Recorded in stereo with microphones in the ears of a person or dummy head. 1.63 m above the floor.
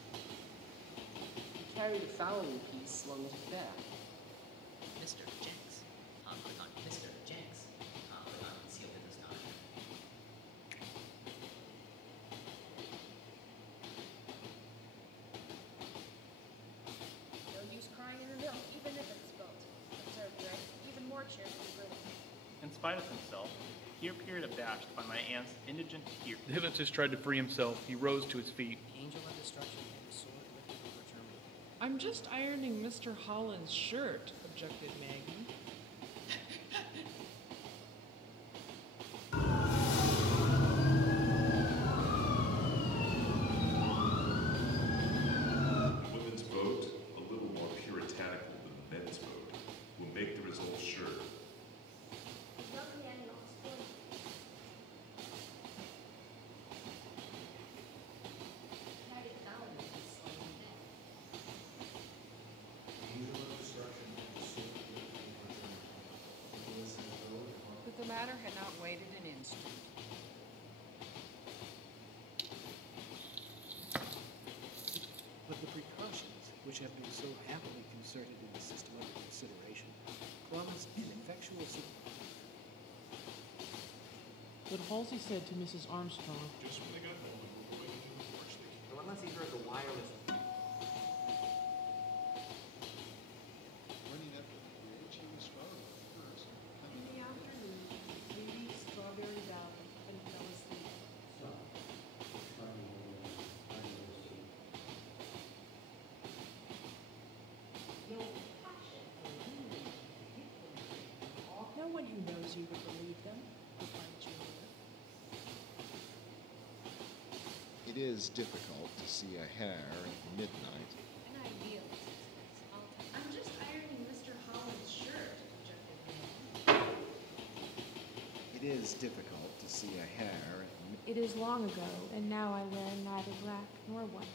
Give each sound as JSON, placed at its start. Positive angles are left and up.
{"t": 1.6, "sound": "a woman speaking", "side_deg": -20, "distance_m": 1.3}
{"t": 5.0, "sound": "a man speaking", "side_deg": -70, "distance_m": 1.5}
{"t": 6.8, "sound": "a man speaking", "side_deg": 85, "distance_m": 4.0}
{"t": 10.7, "sound": "a finger snap", "side_deg": 70, "distance_m": 1.6}
{"t": 17.5, "sound": "a woman speaking", "side_deg": -20, "distance_m": 2.5}
{"t": 22.6, "sound": "a man speaking", "side_deg": 10, "distance_m": 1.2}
{"t": 26.5, "sound": "a man speaking", "side_deg": -10, "distance_m": 0.6}
{"t": 28.9, "sound": "a man speaking", "side_deg": 35, "distance_m": 1.0}
{"t": 31.8, "sound": "a woman speaking", "side_deg": -35, "distance_m": 0.9}
{"t": 36.3, "sound": "breathing", "side_deg": -70, "distance_m": 1.6}
{"t": 39.3, "sound": "a siren", "side_deg": 80, "distance_m": 3.5}
{"t": 46.0, "sound": "a man speaking", "side_deg": 90, "distance_m": 4.5}
{"t": 52.6, "sound": "a woman speaking", "side_deg": -10, "distance_m": 3.5}
{"t": 58.9, "sound": "a woman speaking", "side_deg": -25, "distance_m": 7.5}
{"t": 63.0, "sound": "a man speaking", "side_deg": -40, "distance_m": 4.0}
{"t": 67.8, "sound": "a woman speaking", "side_deg": -15, "distance_m": 1.0}
{"t": 72.4, "sound": "crushing", "side_deg": -10, "distance_m": 1.3}
{"t": 75.5, "sound": "a man speaking", "side_deg": -35, "distance_m": 1.0}
{"t": 81.0, "sound": "a snare drum", "side_deg": 50, "distance_m": 7.0}
{"t": 84.7, "sound": "a woman speaking", "side_deg": 25, "distance_m": 0.6}
{"t": 86.6, "sound": "a man speaking", "side_deg": -80, "distance_m": 4.0}
{"t": 88.9, "sound": "a man speaking", "side_deg": 20, "distance_m": 2.0}
{"t": 90.3, "sound": "a guitar", "side_deg": 80, "distance_m": 1.2}
{"t": 94.1, "sound": "a man speaking", "side_deg": 35, "distance_m": 1.2}
{"t": 96.9, "sound": "a woman speaking", "side_deg": 40, "distance_m": 1.9}
{"t": 101.3, "sound": "a man speaking", "side_deg": 40, "distance_m": 5.5}
{"t": 108.0, "sound": "a woman speaking", "side_deg": -5, "distance_m": 4.0}
{"t": 111.8, "sound": "a woman speaking", "side_deg": -25, "distance_m": 1.6}
{"t": 117.9, "sound": "a man speaking", "side_deg": 20, "distance_m": 0.5}
{"t": 121.2, "sound": "a woman speaking", "side_deg": -60, "distance_m": 1.9}
{"t": 123.1, "sound": "a woman speaking", "side_deg": -55, "distance_m": 8.5}
{"t": 126.7, "sound": "hammering", "side_deg": -75, "distance_m": 1.9}
{"t": 128.5, "sound": "a man speaking", "side_deg": 50, "distance_m": 0.9}
{"t": 131.1, "sound": "a woman speaking", "side_deg": 15, "distance_m": 1.3}